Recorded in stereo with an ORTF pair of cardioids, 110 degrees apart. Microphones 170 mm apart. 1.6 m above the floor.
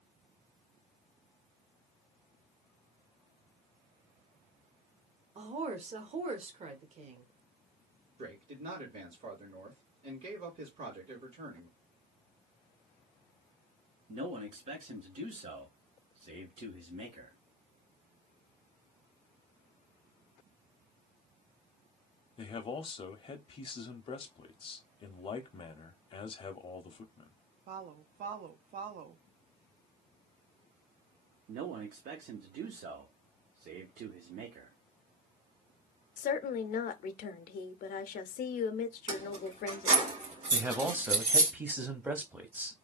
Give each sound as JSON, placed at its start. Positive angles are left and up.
{"t": 5.3, "sound": "a woman speaking", "azimuth_deg": -40, "distance_m": 1.0}
{"t": 8.2, "sound": "a man speaking", "azimuth_deg": -45, "distance_m": 2.0}
{"t": 14.1, "sound": "a man speaking", "azimuth_deg": -45, "distance_m": 1.9}
{"t": 22.4, "sound": "a man speaking", "azimuth_deg": 30, "distance_m": 0.6}
{"t": 27.7, "sound": "a woman speaking", "azimuth_deg": -60, "distance_m": 0.6}
{"t": 31.5, "sound": "a man speaking", "azimuth_deg": -60, "distance_m": 0.9}
{"t": 36.2, "sound": "a woman speaking", "azimuth_deg": 55, "distance_m": 0.6}
{"t": 39.1, "sound": "keys jangling", "azimuth_deg": -45, "distance_m": 1.7}
{"t": 40.5, "sound": "a man speaking", "azimuth_deg": -10, "distance_m": 0.8}